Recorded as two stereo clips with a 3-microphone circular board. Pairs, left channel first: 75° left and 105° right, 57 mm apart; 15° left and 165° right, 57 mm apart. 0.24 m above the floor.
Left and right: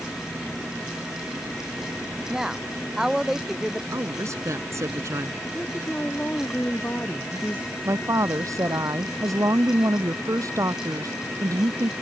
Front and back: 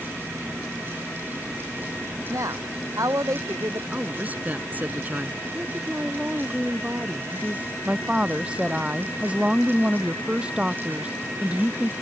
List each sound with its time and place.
2.3 s a woman speaking: 175° left
3.9 s a woman speaking: 110° right
5.5 s a woman speaking: 130° left
7.8 s a woman speaking: 95° right